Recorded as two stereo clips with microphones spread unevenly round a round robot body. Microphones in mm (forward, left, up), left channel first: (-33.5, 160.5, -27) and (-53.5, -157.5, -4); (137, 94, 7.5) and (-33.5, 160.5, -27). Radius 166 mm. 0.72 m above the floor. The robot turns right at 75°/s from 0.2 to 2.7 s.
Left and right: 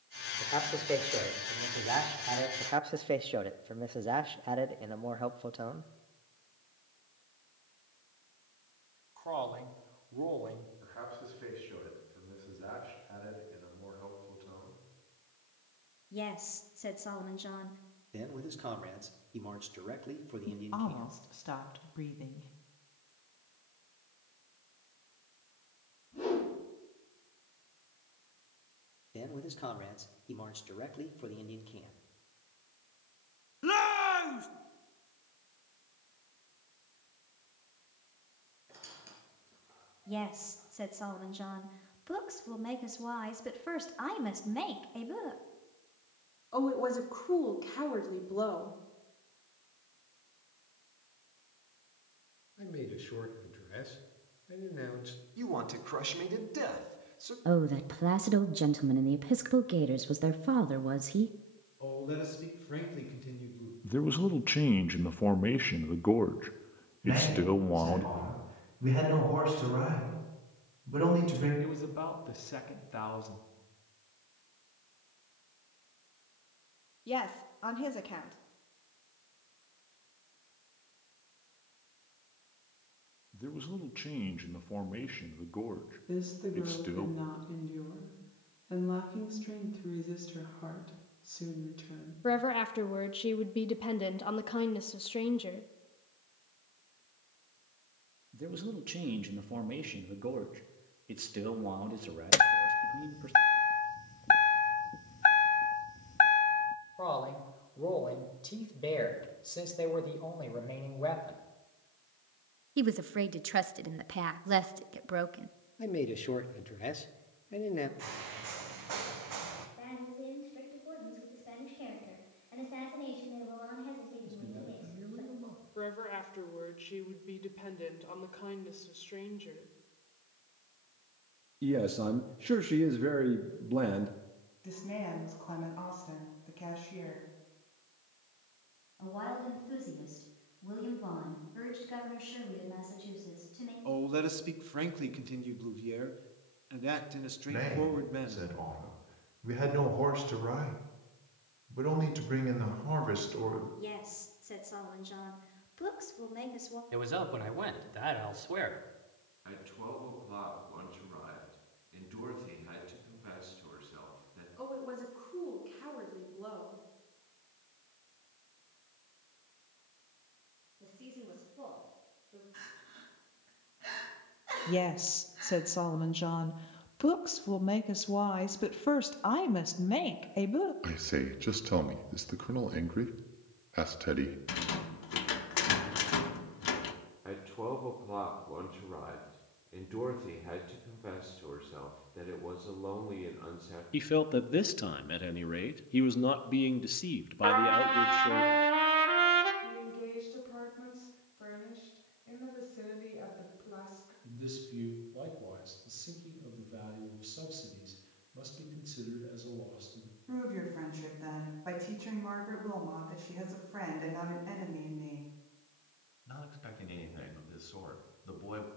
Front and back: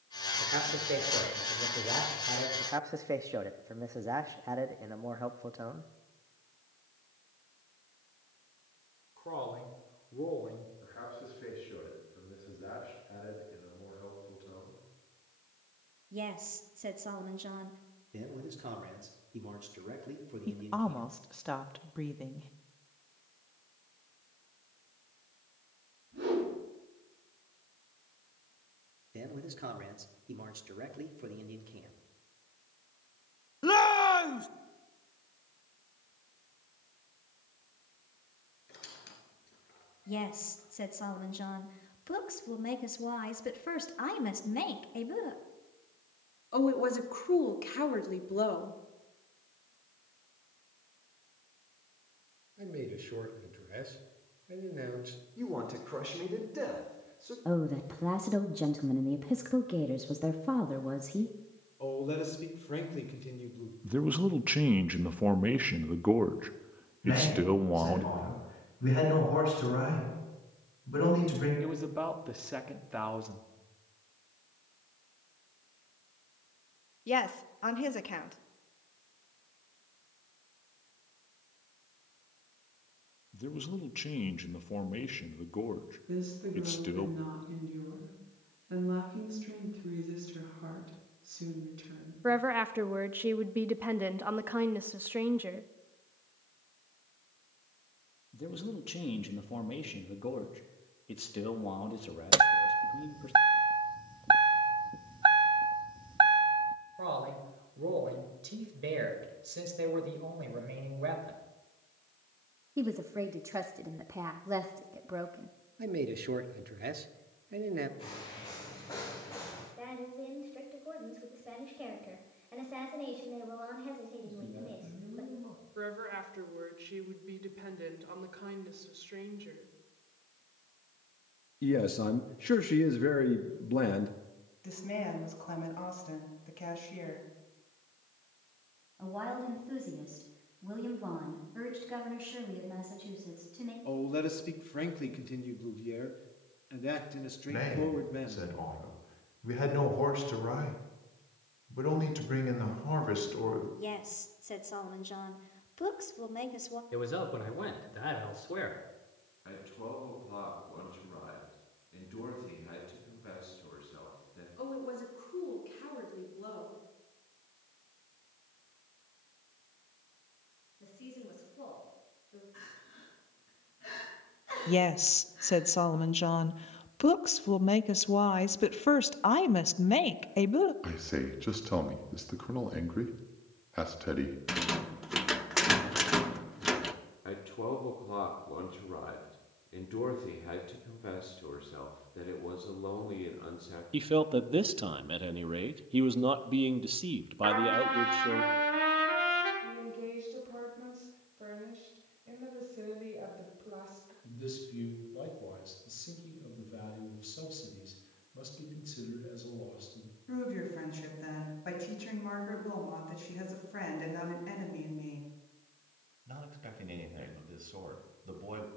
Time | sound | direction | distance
0.4 | a man speaking | 145° left | 2 m
2.6 | a man speaking | 170° right | 0.5 m
9.2 | a man speaking | 80° right | 1.6 m
10.8 | a man speaking | 55° right | 5.5 m
16.1 | a woman speaking | 140° left | 1.0 m
18.1 | a man speaking | 160° right | 1.9 m
20.5 | a woman speaking | 75° left | 0.8 m
26.1 | a whoosh | 155° left | 8.5 m
29.1 | a man speaking | 155° left | 1.5 m
33.6 | a shout | 50° left | 0.8 m
38.7 | a squeak | 10° right | 3.5 m
40.1 | a woman speaking | straight ahead | 1.3 m
46.5 | a woman speaking | 10° left | 1.5 m
52.6 | a man speaking | 130° left | 3 m
55.4 | a man speaking | 120° right | 2 m
57.5 | a woman speaking | 125° right | 0.5 m
61.8 | a man speaking | 35° left | 2 m
63.8 | a man speaking | 145° left | 0.5 m
67.0 | a man speaking | 25° right | 9.5 m
71.6 | a man speaking | 80° left | 1.4 m
77.1 | a woman speaking | 25° left | 0.9 m
83.3 | a man speaking | 10° left | 0.8 m
86.1 | a woman speaking | 160° left | 7.5 m
92.2 | a woman speaking | 125° left | 0.7 m
98.3 | a man speaking | 60° right | 1.1 m
102.3 | a chime | 135° left | 0.6 m
107.0 | a man speaking | 160° left | 3.5 m
112.8 | a woman speaking | 135° right | 0.6 m
115.8 | a man speaking | 150° left | 1.1 m
118.0 | footsteps | 90° right | 3.5 m
119.8 | a woman speaking | 75° left | 3.5 m
124.2 | a man speaking | 145° right | 4 m
125.8 | a woman speaking | 155° left | 2.0 m
131.6 | a man speaking | 25° right | 0.7 m
134.6 | a woman speaking | 15° left | 4.5 m
139.0 | a woman speaking | 75° left | 4.5 m
143.8 | a man speaking | 65° right | 1.1 m
147.5 | a man speaking | 35° right | 2.5 m
153.8 | a woman speaking | 30° left | 1.7 m
156.9 | a man speaking | 65° right | 1.6 m
159.4 | a man speaking | 50° right | 6.5 m
164.6 | a woman speaking | 5° right | 8.5 m
170.8 | a woman speaking | 20° right | 7 m
172.5 | crying | 70° right | 5 m
174.7 | a woman speaking | 30° left | 0.6 m
180.8 | a man speaking | 130° right | 0.9 m
184.5 | a rattle | 75° left | 1.2 m
187.2 | a man speaking | 10° right | 1.6 m
193.9 | a man speaking | 130° left | 0.8 m
197.4 | a trumpet | 165° right | 1.9 m
199.6 | a woman speaking | 115° left | 3.5 m
204.2 | a man speaking | 35° right | 4 m
210.3 | a woman speaking | 15° right | 6 m
216.3 | a man speaking | 120° left | 3 m